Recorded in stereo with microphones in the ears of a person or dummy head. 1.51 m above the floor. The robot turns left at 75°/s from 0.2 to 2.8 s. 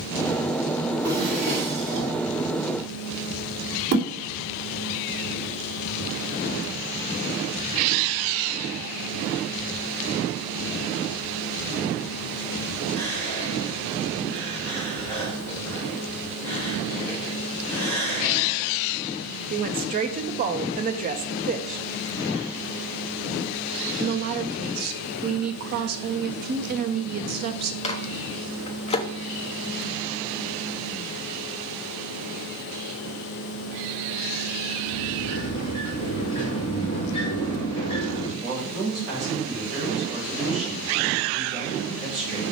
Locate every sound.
0.9 s a drawer: 5° right, 2 m; by 2.1 s 95° right, 2 m
3.9 s a thud: 60° right (ahead or behind), 1.8 m
13.0 s whispering: 10° left (ahead or behind), 3.5 m
19.5 s a woman speaking: 45° right (ahead or behind), 0.9 m
24.0 s a woman speaking: 50° right (ahead or behind), 0.7 m
27.8 s a microwave: 35° left (ahead or behind), 0.7 m
34.8 s a sliding door: 25° left (ahead or behind), 2.5 m
38.4 s a man speaking: 30° right (ahead or behind), 4 m